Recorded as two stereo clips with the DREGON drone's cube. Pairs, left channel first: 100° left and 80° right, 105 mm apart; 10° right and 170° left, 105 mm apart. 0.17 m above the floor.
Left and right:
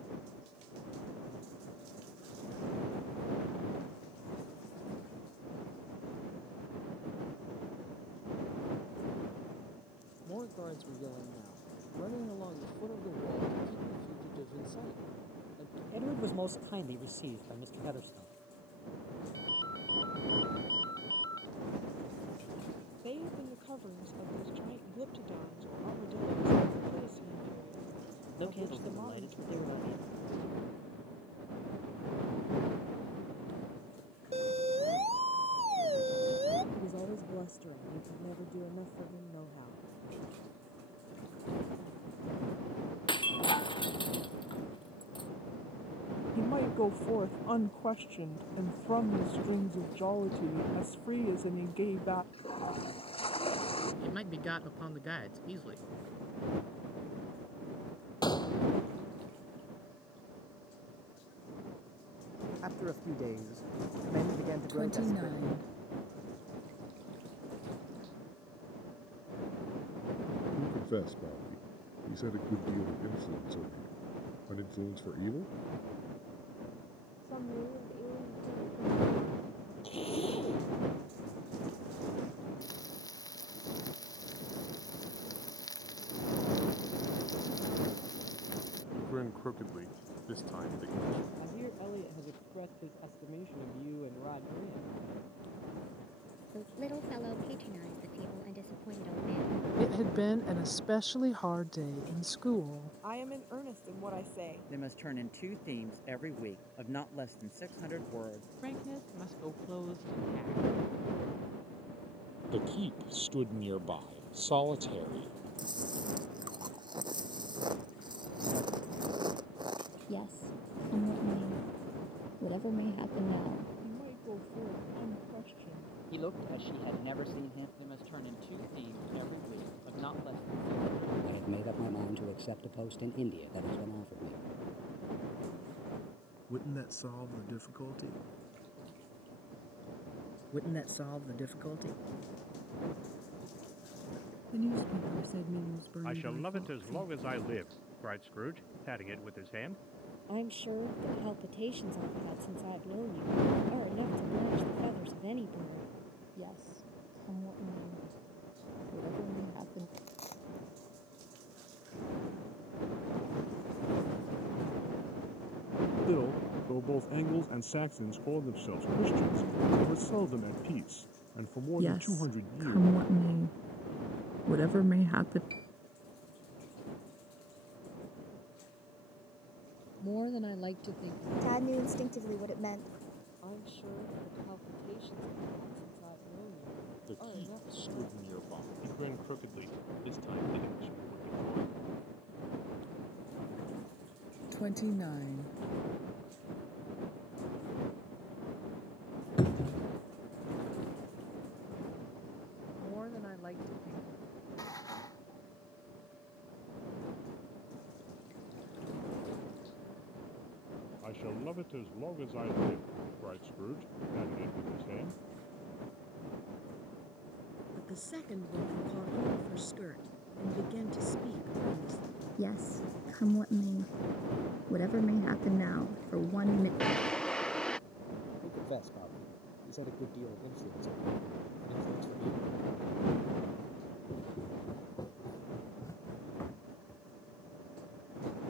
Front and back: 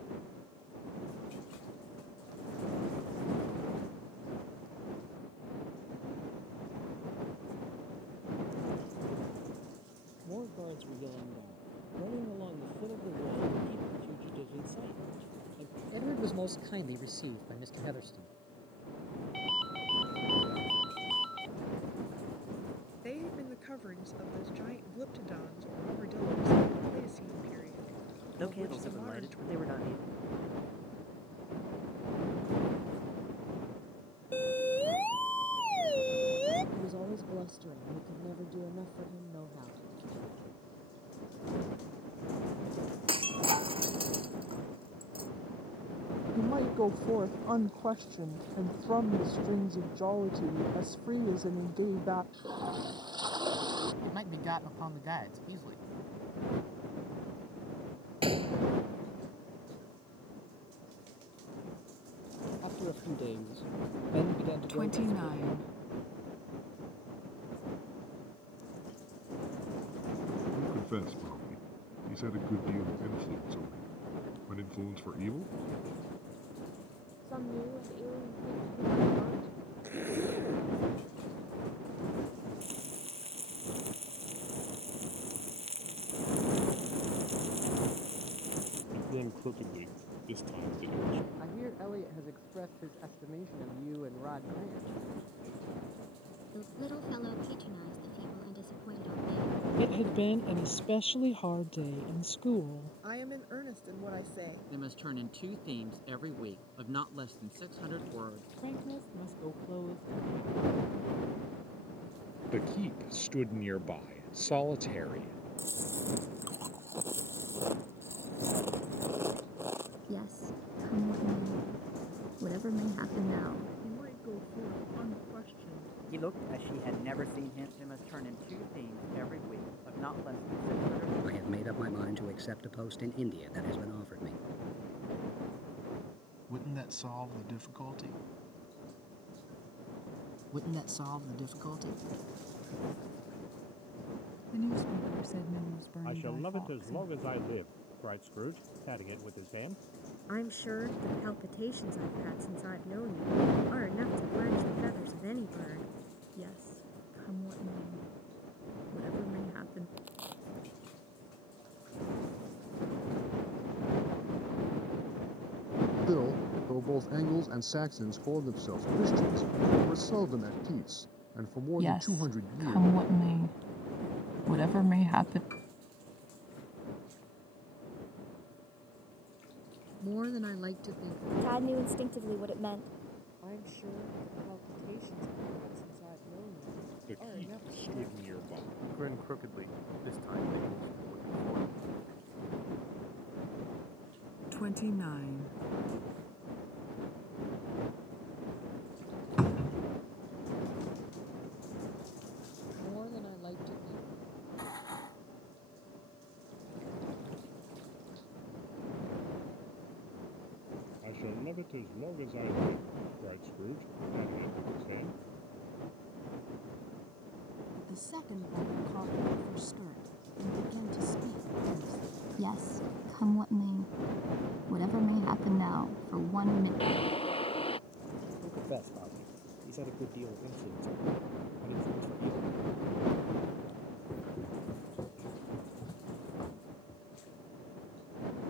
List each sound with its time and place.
10.2 s a woman speaking: 140° left
15.9 s a man speaking: 145° right
19.3 s a ringtone: 80° left
23.0 s a woman speaking: 100° right
28.4 s a man speaking: 80° left
34.3 s a siren: 80° right; by 36.6 s 90° right
36.7 s a woman speaking: 130° left
43.1 s breaking glass: 140° left
46.4 s a woman speaking: 130° left
52.3 s a toilet flushing: 125° left
54.0 s a man speaking: straight behind
58.2 s a gunshot: 145° left
62.6 s a man speaking: 20° right
64.7 s a woman speaking: 110° right
70.6 s a man speaking: 95° left
77.2 s a woman speaking: 85° left
79.8 s a zipper: 105° left
82.6 s frying: 155° left
88.9 s a man speaking: 175° left
91.4 s a man speaking: 95° left
96.5 s a woman speaking: 25° left
99.8 s a woman speaking: 10° left
103.0 s a woman speaking: 150° right
104.7 s a woman speaking: 160° left
108.6 s a woman speaking: 15° left
112.5 s a man speaking: 90° right
115.6 s chewing: 125° right
120.1 s a woman speaking: 120° left
123.8 s a woman speaking: 85° right
126.1 s a man speaking: 65° left
127.8 s a woman speaking: 65° left
131.2 s a man speaking: 80° left
136.5 s a man speaking: 105° left
140.5 s a man speaking: 165° left
144.5 s a woman speaking: 35° right
146.0 s a man speaking: 15° left
150.3 s a woman speaking: 75° right
156.4 s a woman speaking: 120° right
160.0 s a crack: 95° left
166.1 s a man speaking: 120° left
171.8 s a woman speaking: 125° right
175.5 s a piano: 65° right
180.0 s a woman speaking: 125° left
181.4 s a woman speaking: 100° left
183.4 s a woman speaking: 110° left
187.1 s a man speaking: 65° left
188.8 s a man speaking: 115° left
194.5 s a woman speaking: 55° left
199.4 s a cupboard door: 90° left
202.8 s a woman speaking: 20° left
204.6 s dishes clattering: 45° left
211.0 s a man speaking: straight behind
217.8 s a woman speaking: 170° right
222.4 s a woman speaking: 145° left
226.8 s a drawer: 20° left
228.4 s a man speaking: 105° left
234.1 s footsteps: 70° left; by 237.0 s 30° left